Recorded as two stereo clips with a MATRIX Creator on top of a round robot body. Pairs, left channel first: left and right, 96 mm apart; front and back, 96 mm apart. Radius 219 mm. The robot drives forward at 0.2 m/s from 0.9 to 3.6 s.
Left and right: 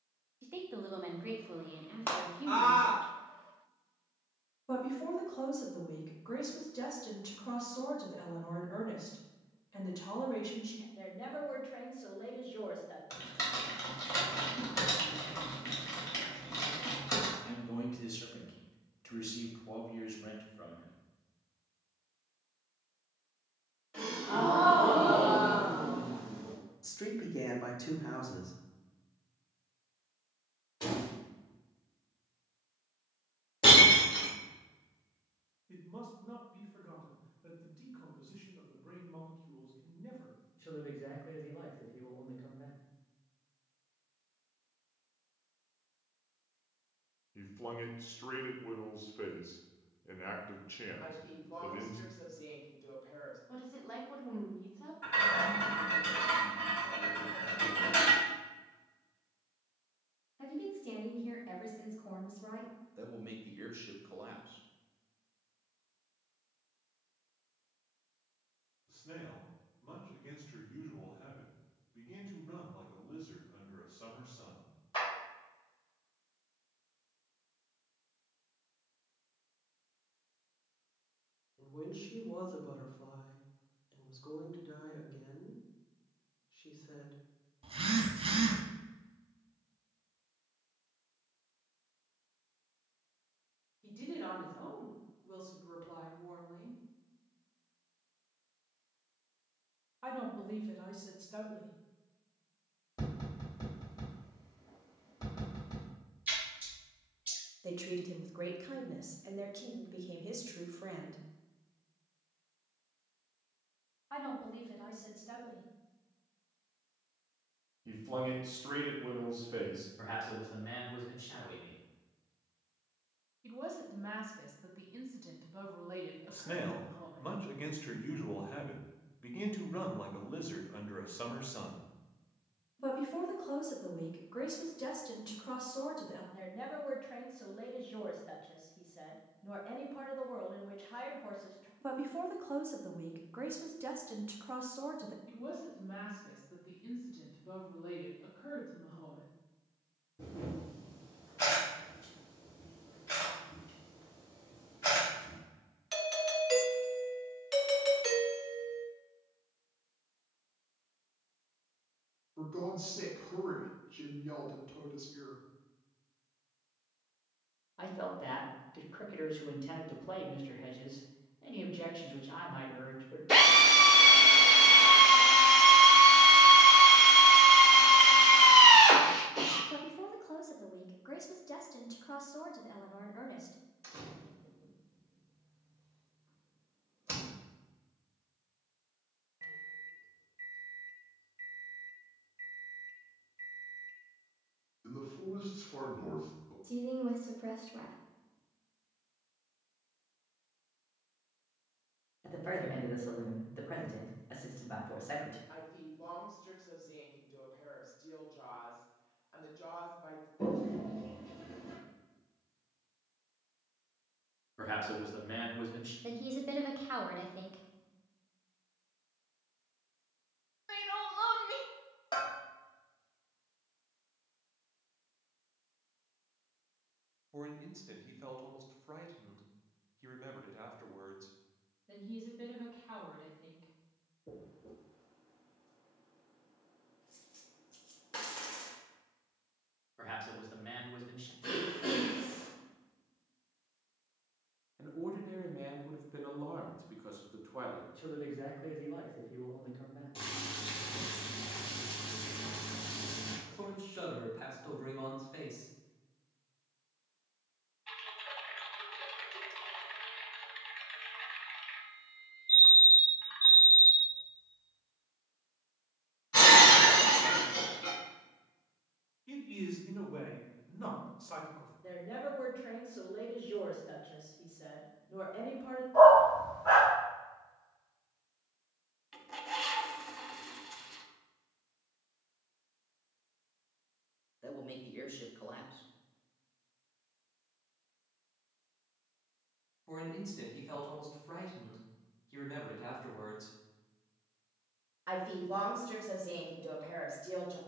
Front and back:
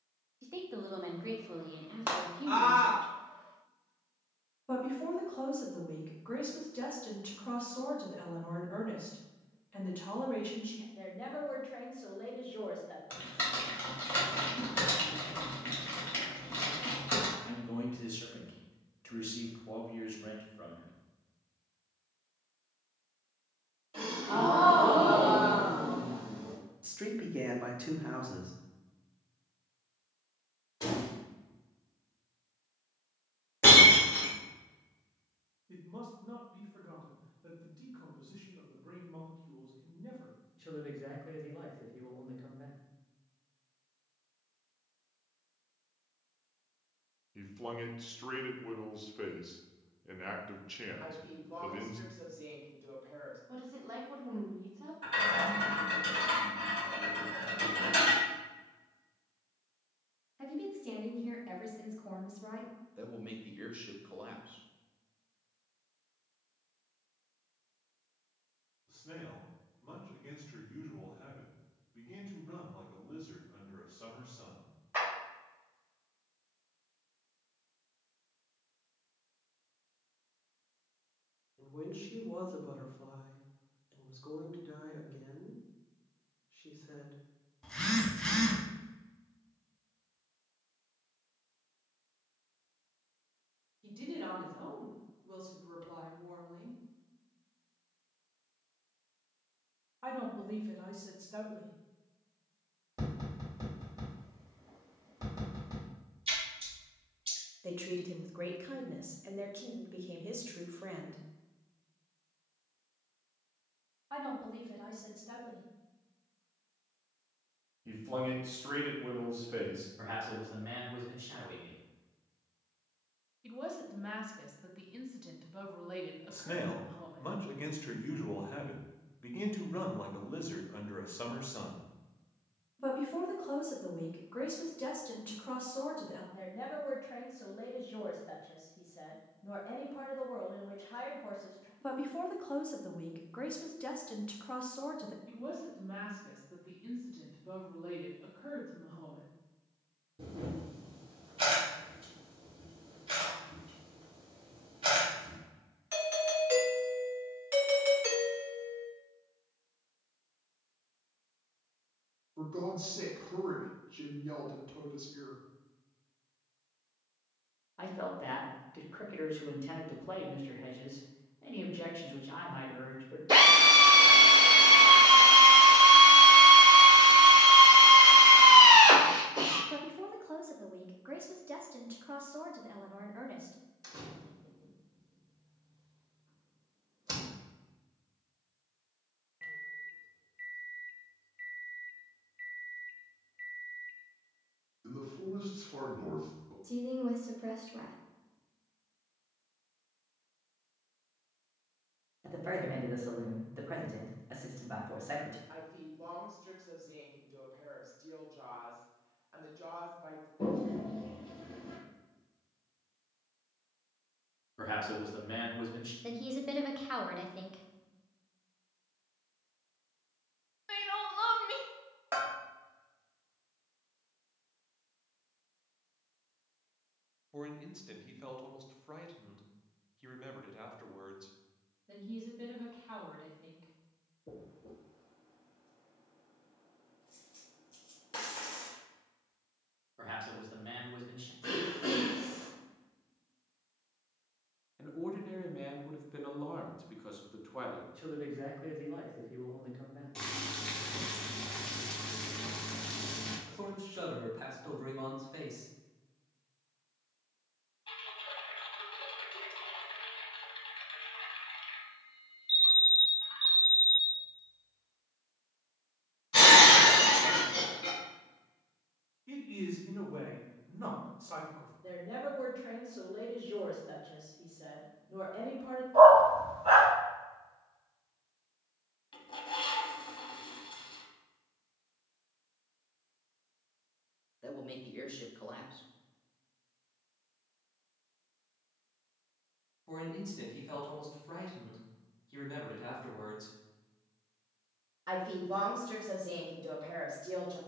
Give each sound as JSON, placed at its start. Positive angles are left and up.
{"t": 0.4, "sound": "a woman speaking", "azimuth_deg": -140, "distance_m": 0.8}
{"t": 2.1, "sound": "a scream", "azimuth_deg": 135, "distance_m": 1.5}
{"t": 4.7, "sound": "a woman speaking", "azimuth_deg": 65, "distance_m": 1.5}
{"t": 10.9, "sound": "a woman speaking", "azimuth_deg": 75, "distance_m": 1.9}
{"t": 13.1, "sound": "typing on a keyboard", "azimuth_deg": 55, "distance_m": 1.6}
{"t": 17.4, "sound": "a man speaking", "azimuth_deg": 55, "distance_m": 1.5}
{"t": 23.9, "sound": "a gasp", "azimuth_deg": 165, "distance_m": 1.9}
{"t": 26.8, "sound": "a man speaking", "azimuth_deg": 115, "distance_m": 1.0}
{"t": 30.8, "sound": "a door slam", "azimuth_deg": 50, "distance_m": 1.9}
{"t": 33.6, "sound": "breaking glass", "azimuth_deg": 65, "distance_m": 1.4}
{"t": 35.7, "sound": "a man speaking", "azimuth_deg": -165, "distance_m": 1.4}
{"t": 40.6, "sound": "a man speaking", "azimuth_deg": 90, "distance_m": 1.2}
{"t": 47.4, "sound": "a man speaking", "azimuth_deg": 100, "distance_m": 0.9}
{"t": 51.0, "sound": "a woman speaking", "azimuth_deg": 120, "distance_m": 1.5}
{"t": 53.5, "sound": "a woman speaking", "azimuth_deg": 145, "distance_m": 1.4}
{"t": 55.0, "sound": "a rattle", "azimuth_deg": 165, "distance_m": 1.7}
{"t": 60.4, "sound": "a woman speaking", "azimuth_deg": 100, "distance_m": 1.7}
{"t": 63.0, "sound": "a man speaking", "azimuth_deg": -120, "distance_m": 0.9}
{"t": 68.9, "sound": "a man speaking", "azimuth_deg": 70, "distance_m": 1.9}
{"t": 74.9, "sound": "a clap", "azimuth_deg": 110, "distance_m": 1.8}
{"t": 81.6, "sound": "a woman speaking", "azimuth_deg": 65, "distance_m": 1.2}
{"t": 87.6, "sound": "a phone buzzing", "azimuth_deg": -85, "distance_m": 0.6}
{"t": 93.8, "sound": "a woman speaking", "azimuth_deg": 155, "distance_m": 1.6}
{"t": 100.0, "sound": "a woman speaking", "azimuth_deg": -165, "distance_m": 1.2}
{"t": 103.0, "sound": "tapping", "azimuth_deg": 130, "distance_m": 1.9}
{"t": 106.3, "sound": "a splash", "azimuth_deg": -165, "distance_m": 1.1}
{"t": 107.6, "sound": "a woman speaking", "azimuth_deg": -125, "distance_m": 0.9}
{"t": 114.1, "sound": "a woman speaking", "azimuth_deg": 150, "distance_m": 1.9}
{"t": 117.8, "sound": "a man speaking", "azimuth_deg": -125, "distance_m": 1.1}
{"t": 120.0, "sound": "a man speaking", "azimuth_deg": 130, "distance_m": 1.5}
{"t": 123.4, "sound": "a woman speaking", "azimuth_deg": -105, "distance_m": 1.0}
{"t": 126.3, "sound": "a man speaking", "azimuth_deg": 40, "distance_m": 0.9}
{"t": 132.8, "sound": "a woman speaking", "azimuth_deg": 65, "distance_m": 1.7}
{"t": 136.3, "sound": "a woman speaking", "azimuth_deg": 15, "distance_m": 1.1}
{"t": 141.8, "sound": "a woman speaking", "azimuth_deg": -55, "distance_m": 0.8}
{"t": 145.3, "sound": "a woman speaking", "azimuth_deg": 105, "distance_m": 1.8}
{"t": 150.2, "sound": "a camera shutter", "azimuth_deg": 155, "distance_m": 0.8}
{"t": 155.9, "sound": "a doorbell", "azimuth_deg": 175, "distance_m": 1.2}
{"t": 162.4, "sound": "a woman speaking", "azimuth_deg": 170, "distance_m": 1.7}
{"t": 167.8, "sound": "a man speaking", "azimuth_deg": 60, "distance_m": 1.3}
{"t": 173.3, "sound": "a drill", "azimuth_deg": 180, "distance_m": 1.8}
{"t": 179.7, "sound": "a woman speaking", "azimuth_deg": 120, "distance_m": 1.0}
{"t": 183.8, "sound": "a door slam", "azimuth_deg": -145, "distance_m": 1.1}
{"t": 189.4, "sound": "a microwave", "azimuth_deg": -115, "distance_m": 0.6}
{"t": 194.8, "sound": "a man speaking", "azimuth_deg": 155, "distance_m": 1.6}
{"t": 196.6, "sound": "a woman speaking", "azimuth_deg": -145, "distance_m": 1.4}
{"t": 202.2, "sound": "a man speaking", "azimuth_deg": 140, "distance_m": 1.3}
{"t": 205.5, "sound": "a woman speaking", "azimuth_deg": 130, "distance_m": 1.2}
{"t": 210.4, "sound": "a toilet flushing", "azimuth_deg": 40, "distance_m": 1.3}
{"t": 214.6, "sound": "a man speaking", "azimuth_deg": 35, "distance_m": 2.0}
{"t": 216.0, "sound": "a woman speaking", "azimuth_deg": -105, "distance_m": 0.9}
{"t": 220.7, "sound": "crying", "azimuth_deg": 75, "distance_m": 0.9}
{"t": 222.1, "sound": "a bell", "azimuth_deg": 115, "distance_m": 1.1}
{"t": 227.3, "sound": "a man speaking", "azimuth_deg": -105, "distance_m": 0.8}
{"t": 231.9, "sound": "a woman speaking", "azimuth_deg": -160, "distance_m": 1.5}
{"t": 234.3, "sound": "a dropped coin", "azimuth_deg": 40, "distance_m": 1.9}
{"t": 240.0, "sound": "a man speaking", "azimuth_deg": 170, "distance_m": 1.4}
{"t": 241.4, "sound": "throat clearing", "azimuth_deg": 60, "distance_m": 1.4}
{"t": 244.8, "sound": "a man speaking", "azimuth_deg": -80, "distance_m": 1.1}
{"t": 247.9, "sound": "a man speaking", "azimuth_deg": 100, "distance_m": 1.6}
{"t": 250.2, "sound": "boiling", "azimuth_deg": 85, "distance_m": 1.1}
{"t": 253.5, "sound": "a man speaking", "azimuth_deg": 140, "distance_m": 1.5}
{"t": 257.9, "sound": "typing on a keyboard", "azimuth_deg": 5, "distance_m": 0.7}
{"t": 262.5, "sound": "a fire alarm", "azimuth_deg": 110, "distance_m": 1.9}
{"t": 266.3, "sound": "breaking glass", "azimuth_deg": 40, "distance_m": 1.9}
{"t": 269.3, "sound": "a man speaking", "azimuth_deg": 170, "distance_m": 1.4}
{"t": 271.8, "sound": "a woman speaking", "azimuth_deg": 150, "distance_m": 1.9}
{"t": 275.9, "sound": "a dog barking", "azimuth_deg": 155, "distance_m": 1.5}
{"t": 279.1, "sound": "a bird", "azimuth_deg": 0, "distance_m": 0.7}
{"t": 284.4, "sound": "a man speaking", "azimuth_deg": 55, "distance_m": 1.1}
{"t": 289.9, "sound": "a man speaking", "azimuth_deg": 40, "distance_m": 1.5}
{"t": 295.1, "sound": "a woman speaking", "azimuth_deg": -155, "distance_m": 1.2}